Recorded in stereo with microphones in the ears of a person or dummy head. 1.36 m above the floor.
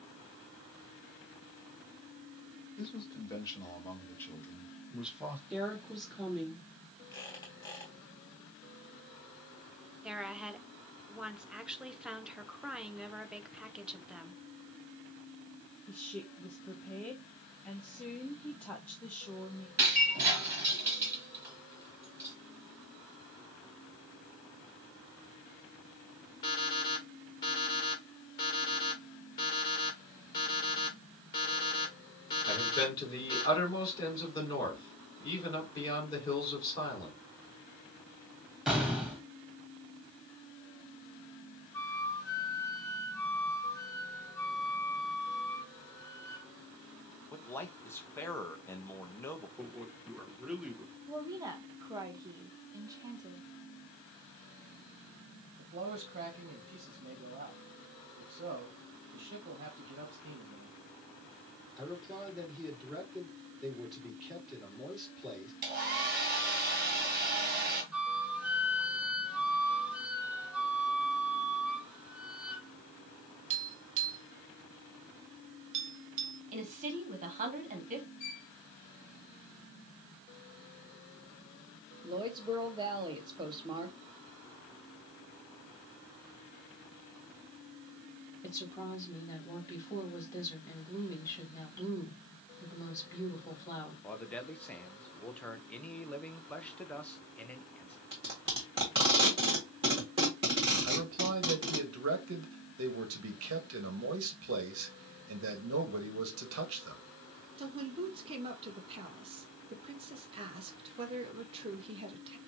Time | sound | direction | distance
2.8 | a man speaking | 20° left (ahead or behind) | 2 m
5.5 | a woman speaking | 5° right (ahead or behind) | 2.5 m
7.1 | a squeak | 25° left (ahead or behind) | 2 m
10.0 | a woman speaking | 10° right (ahead or behind) | 0.6 m
15.9 | a woman speaking | 10° left (ahead or behind) | 0.6 m
19.8 | breaking glass | 20° right (ahead or behind) | 3.5 m
26.4 | an alarm clock | 20° left (ahead or behind) | 1.9 m
32.5 | a man speaking | 15° left (ahead or behind) | 3.5 m
38.7 | an explosion | centre (ahead or behind) | 2 m
41.7 | a flute | 20° left (ahead or behind) | 1.5 m
47.3 | a man speaking | 15° left (ahead or behind) | 1.0 m
49.6 | a man speaking | centre (ahead or behind) | 1.4 m
51.1 | a woman speaking | 15° right (ahead or behind) | 1.0 m
55.6 | a man speaking | 40° right (ahead or behind) | 1.7 m
61.8 | a man speaking | 5° right (ahead or behind) | 3 m
65.6 | a hair dryer | 50° right (ahead or behind) | 1.7 m
67.9 | a flute | 10° right (ahead or behind) | 0.8 m
73.5 | tapping | 65° right (ahead or behind) | 1.0 m
76.5 | a woman speaking | 45° right (ahead or behind) | 1.8 m
78.2 | a violin | 45° left (ahead or behind) | 1.1 m
82.0 | a woman speaking | 30° right (ahead or behind) | 1.4 m
88.4 | a woman speaking | 15° left (ahead or behind) | 3 m
94.0 | a man speaking | 15° left (ahead or behind) | 0.7 m
98.1 | tape being pulled | 20° right (ahead or behind) | 1.8 m
100.8 | a man speaking | 70° right (ahead or behind) | 1.2 m
107.6 | a woman speaking | 35° right (ahead or behind) | 1.0 m